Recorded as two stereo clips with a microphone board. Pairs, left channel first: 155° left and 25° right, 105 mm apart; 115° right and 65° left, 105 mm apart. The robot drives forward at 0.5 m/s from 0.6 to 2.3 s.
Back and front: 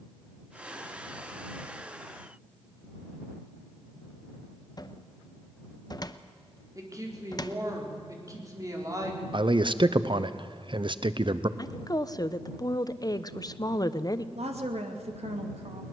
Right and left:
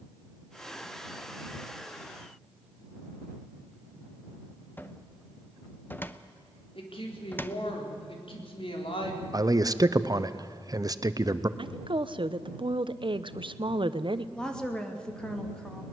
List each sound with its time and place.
4.8 s a cupboard door: 175° right, 0.8 m
6.8 s a woman speaking: 80° right, 4 m
9.3 s a man speaking: 15° left, 0.8 m
11.6 s a woman speaking: 105° left, 0.8 m
14.3 s a woman speaking: 30° right, 2.5 m